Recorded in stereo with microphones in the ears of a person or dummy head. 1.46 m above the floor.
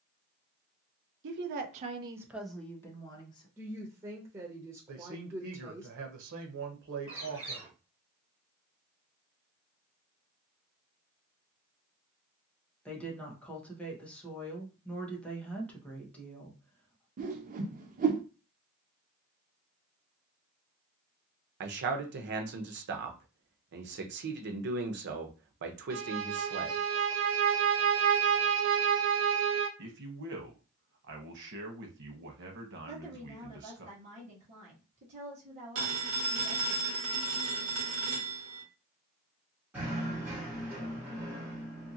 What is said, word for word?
Give you that Chinese puzzle you've been wanting. S Do you think that it is They quite seemed good eager to taste? have the same one plate also. They did not cultivate the soil, nor did they hunt a great deal. I shouted to Hansen to stop, and he succeeded in doing so by twisting his sled. If you will, I will share with you whatever Let the diamonds we can renown of us discover. thy mind incline, to tell us who thou art, who possesses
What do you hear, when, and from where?
1.2 s a woman speaking: 65° right (ahead or behind), 0.7 m; by 3.5 s 25° left (ahead or behind), 1.0 m
3.6 s a woman speaking: 15° right (ahead or behind), 0.5 m
4.9 s a man speaking: 70° right (ahead or behind), 0.8 m
7.1 s a bird: 10° right (ahead or behind), 1.3 m
12.8 s a woman speaking: 5° left (ahead or behind), 1.0 m
17.2 s a whoosh: 40° right (ahead or behind), 0.6 m
21.6 s a man speaking: 55° right (ahead or behind), 0.7 m
25.9 s a violin: 80° right, 0.7 m
29.8 s a man speaking: 60° right (ahead or behind), 0.9 m
32.9 s a woman speaking: 35° right (ahead or behind), 1.1 m
35.8 s a phone ringing: 65° right (ahead or behind), 1.0 m
39.7 s knocking: 10° right (ahead or behind), 1.6 m